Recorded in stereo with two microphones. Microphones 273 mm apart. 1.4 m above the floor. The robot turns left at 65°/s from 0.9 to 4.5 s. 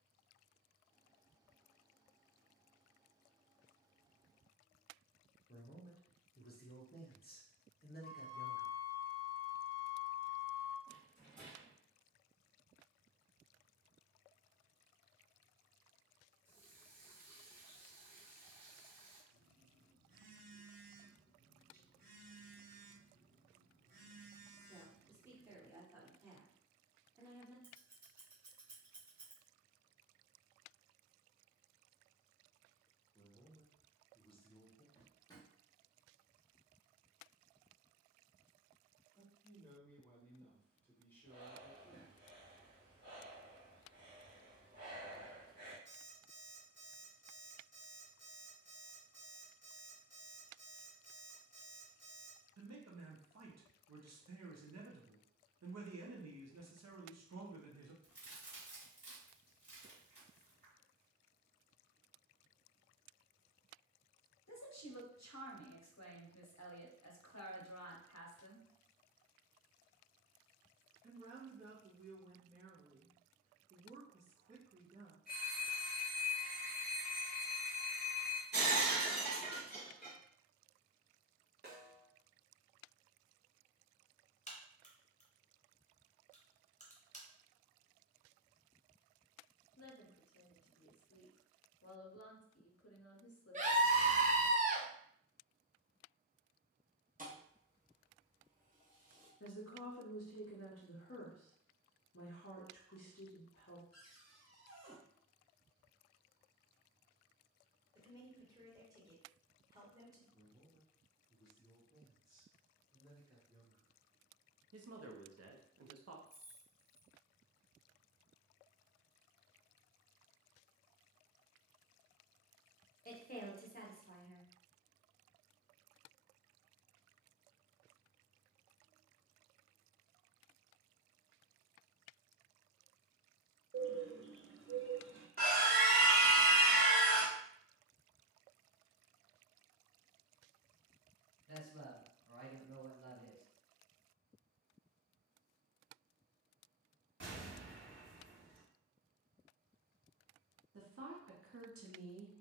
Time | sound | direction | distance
5.5 | a man speaking | 35° left (ahead or behind) | 0.5 m
8.0 | a flute | 40° left (ahead or behind) | 0.8 m
10.9 | a rattle | 30° right (ahead or behind) | 1.3 m
16.4 | a running tap | 10° right (ahead or behind) | 0.7 m
19.3 | a phone buzzing | 35° right (ahead or behind) | 1.6 m
24.7 | a woman speaking | 10° right (ahead or behind) | 1.0 m
27.6 | scissors | 80° right | 0.8 m
33.1 | a man speaking | 20° left (ahead or behind) | 0.7 m
35.0 | a drawer | 15° left (ahead or behind) | 0.9 m
39.1 | a man speaking | 5° left (ahead or behind) | 0.9 m
41.2 | breathing | 40° right (ahead or behind) | 1.5 m
45.9 | an alarm clock | 40° right (ahead or behind) | 1.2 m
52.6 | a man speaking | 70° right (ahead or behind) | 0.6 m
58.0 | a crack | 35° right (ahead or behind) | 1.6 m
64.5 | a woman speaking | 75° left (ahead or behind) | 0.7 m
71.0 | a woman speaking | 25° right (ahead or behind) | 0.6 m
75.3 | a phone ringing | 35° left (ahead or behind) | 0.6 m
78.5 | breaking glass | 25° left (ahead or behind) | 1.0 m
81.6 | a snare drum | 35° right (ahead or behind) | 0.7 m
84.5 | a crack | 25° left (ahead or behind) | 0.6 m
89.8 | a woman speaking | 60° left (ahead or behind) | 0.6 m
93.5 | a scream | 30° right (ahead or behind) | 0.7 m
97.2 | a thud | 30° right (ahead or behind) | 1.0 m
99.4 | a woman speaking | 55° left (ahead or behind) | 0.5 m
103.9 | a cupboard door | 70° left (ahead or behind) | 0.8 m
108.0 | a woman speaking | 15° right (ahead or behind) | 1.2 m
110.3 | a man speaking | centre (ahead or behind) | 0.8 m
114.7 | a woman speaking | 60° right (ahead or behind) | 0.5 m
116.3 | keys jangling | 40° left (ahead or behind) | 0.5 m
123.0 | a woman speaking | 35° left (ahead or behind) | 0.6 m
133.7 | a bird | 50° right (ahead or behind) | 0.5 m
135.4 | a scream | 35° right (ahead or behind) | 0.6 m
141.5 | a man speaking | 55° right (ahead or behind) | 1.4 m
147.2 | an explosion | 50° right (ahead or behind) | 1.5 m
150.7 | a woman speaking | 55° right (ahead or behind) | 0.6 m